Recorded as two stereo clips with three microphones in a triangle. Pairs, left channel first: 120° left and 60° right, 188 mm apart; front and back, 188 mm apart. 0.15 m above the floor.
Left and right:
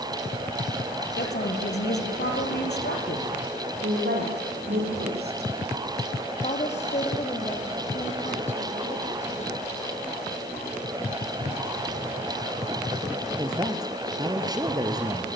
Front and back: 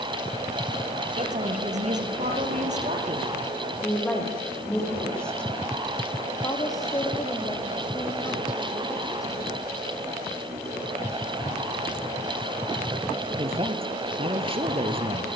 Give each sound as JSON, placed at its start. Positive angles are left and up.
{"t": 1.2, "sound": "a woman speaking", "azimuth_deg": 135, "distance_m": 4.5}
{"t": 3.8, "sound": "a woman speaking", "azimuth_deg": -85, "distance_m": 9.0}
{"t": 6.4, "sound": "a woman speaking", "azimuth_deg": 70, "distance_m": 4.5}
{"t": 13.4, "sound": "a man speaking", "azimuth_deg": -125, "distance_m": 2.5}